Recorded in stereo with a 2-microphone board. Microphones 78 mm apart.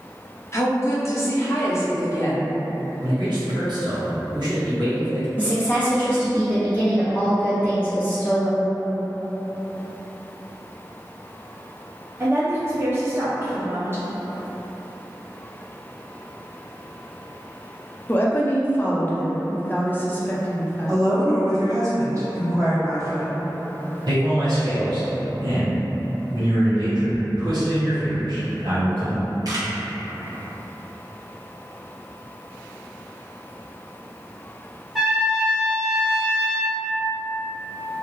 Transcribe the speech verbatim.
How good to see Hyacinth again. When he reached the curbstone, who should he be waiting for? The success interest to be the beginning of all good things was stolen. And then the conspiracy stopped for a moment. So Eponine followed him without a suspecting the fact. Alone or with your husband? Inquired my friend. Take all my scales, and when you are in danger, twist it in your fingers. I will come.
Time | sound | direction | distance
0.5 | a woman speaking | 35° left (ahead or behind) | 0.7 m
3.0 | a man speaking | 70° right (ahead or behind) | 1.3 m
5.4 | a woman speaking | 25° left (ahead or behind) | 0.7 m
12.2 | a woman speaking | 30° right (ahead or behind) | 0.6 m
18.1 | a woman speaking | 25° left (ahead or behind) | 0.5 m
20.9 | a woman speaking | 40° right (ahead or behind) | 1.0 m
24.1 | a man speaking | 65° right (ahead or behind) | 1.2 m
29.4 | a camera shutter | 55° right (ahead or behind) | 0.8 m
35.0 | a trumpet | centre (ahead or behind) | 0.6 m